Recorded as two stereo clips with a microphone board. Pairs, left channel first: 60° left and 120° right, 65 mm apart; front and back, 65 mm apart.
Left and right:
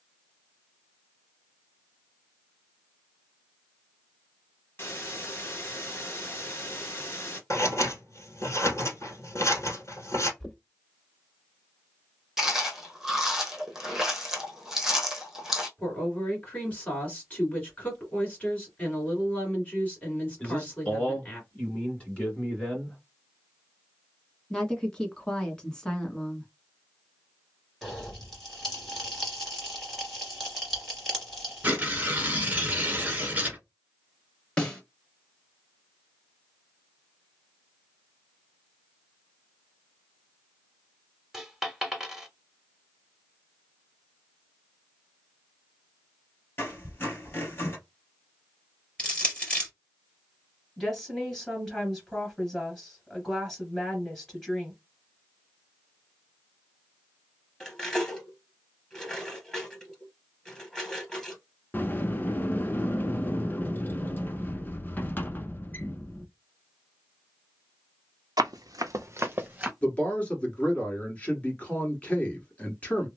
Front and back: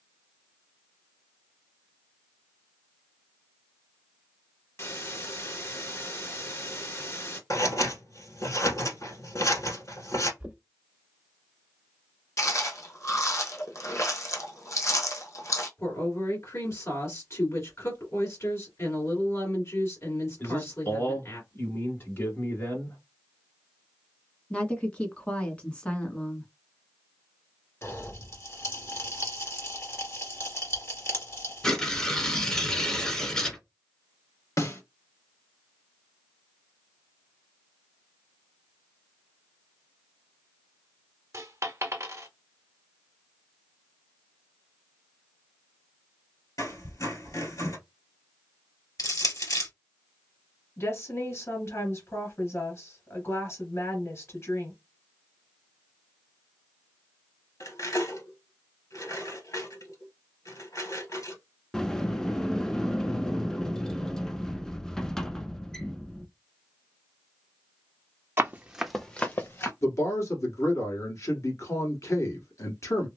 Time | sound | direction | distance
4.8 | a hiss | 20° left | 1.4 m
7.5 | scissors | 25° left | 1.9 m
10.4 | knocking | 135° left | 0.9 m
12.4 | chewing | 35° right | 1.1 m
15.8 | a woman speaking | 5° left | 2.0 m
20.4 | a man speaking | straight ahead | 1.9 m
24.5 | a woman speaking | 10° left | 1.0 m
27.8 | a pop | 25° right | 2 m
31.6 | tearing paper | 75° right | 1.2 m
34.6 | a snare drum | 10° right | 2 m
41.3 | a dropped coin | 155° left | 0.9 m
46.6 | a squeak | 5° left | 2.0 m
49.0 | crushing | 10° right | 1.9 m
50.8 | a woman speaking | 20° right | 2.5 m
57.6 | cutlery clinking | 20° right | 2 m
61.7 | a sliding door | 70° left | 0.5 m
68.4 | running footsteps | 130° right | 0.7 m
69.8 | a man speaking | straight ahead | 1.7 m